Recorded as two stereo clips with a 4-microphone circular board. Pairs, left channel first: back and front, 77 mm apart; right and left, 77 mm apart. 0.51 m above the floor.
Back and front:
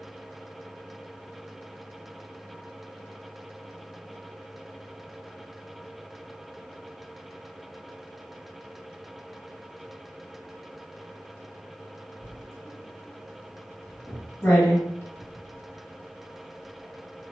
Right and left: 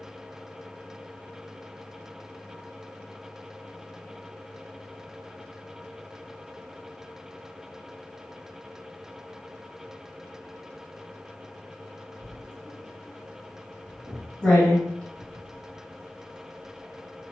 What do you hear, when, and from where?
12.2 s writing: 165° right, 1.3 m